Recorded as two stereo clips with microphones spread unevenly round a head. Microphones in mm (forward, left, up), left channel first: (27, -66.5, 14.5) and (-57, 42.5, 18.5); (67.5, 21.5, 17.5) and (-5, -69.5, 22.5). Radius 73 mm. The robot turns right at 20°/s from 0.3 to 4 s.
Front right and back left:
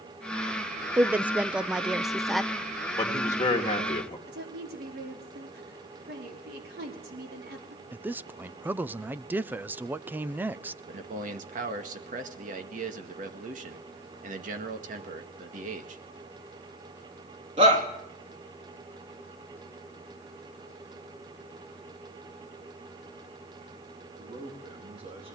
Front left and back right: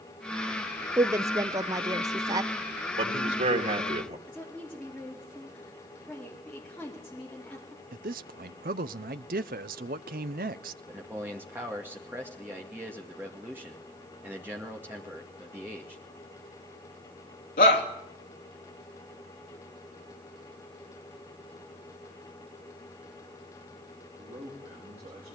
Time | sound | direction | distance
1.0 | a woman speaking | 170° right | 0.6 m
3.0 | a man speaking | 125° right | 2.5 m
4.3 | a woman speaking | 135° left | 5 m
7.9 | a man speaking | 155° right | 0.6 m
10.9 | a man speaking | 155° left | 2 m
17.6 | a shout | 70° left | 3 m
24.2 | a man speaking | 175° left | 4 m